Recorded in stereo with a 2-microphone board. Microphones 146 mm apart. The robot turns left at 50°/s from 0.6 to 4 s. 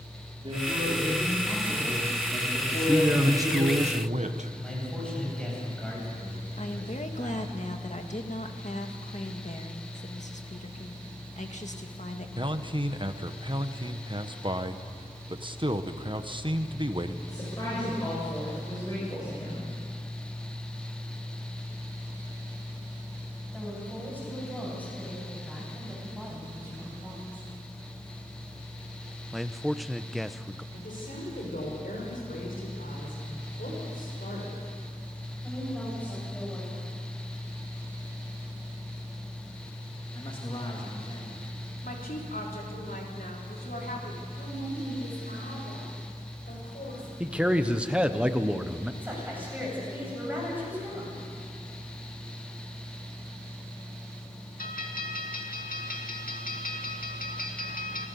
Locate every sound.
0.4 s a man speaking: 140° right, 5 m; by 3.7 s 65° left, 5 m
2.7 s a man speaking: 10° left, 1.0 m; by 4.5 s 55° right, 1.0 m
4.6 s a man speaking: 5° left (ahead or behind), 9.5 m
6.6 s a woman speaking: 55° left (ahead or behind), 1.7 m
12.4 s a man speaking: 35° right (ahead or behind), 0.9 m
17.3 s a woman speaking: 25° left (ahead or behind), 6.5 m
23.5 s a woman speaking: 10° left (ahead or behind), 8.5 m
29.3 s a man speaking: centre (ahead or behind), 0.6 m
30.7 s a woman speaking: 80° left, 6 m
35.4 s a woman speaking: 10° left (ahead or behind), 8.5 m
40.1 s a man speaking: 35° left (ahead or behind), 2.5 m
41.8 s a woman speaking: 85° left, 3.5 m
44.3 s a woman speaking: 85° left, 9 m
47.2 s a man speaking: 5° right (ahead or behind), 1.1 m
49.0 s a woman speaking: 10° right (ahead or behind), 8.5 m
54.6 s a bell: 80° left, 2 m